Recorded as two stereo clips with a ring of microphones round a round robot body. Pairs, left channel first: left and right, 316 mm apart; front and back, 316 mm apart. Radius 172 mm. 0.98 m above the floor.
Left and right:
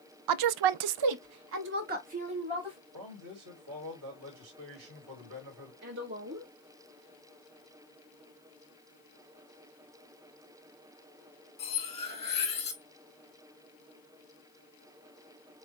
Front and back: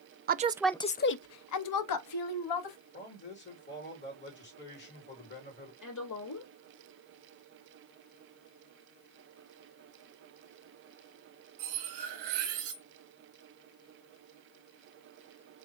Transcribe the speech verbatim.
I just went to sleep and woke up feeling rather... From this it followed that legislation for the benefit... And alone?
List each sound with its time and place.
0.3 s a woman speaking: 115° right, 0.5 m; by 2.8 s 15° right, 1.4 m
2.9 s a man speaking: 55° right, 3 m
5.8 s a woman speaking: 30° right, 3 m
11.6 s cutlery clinking: 160° left, 3 m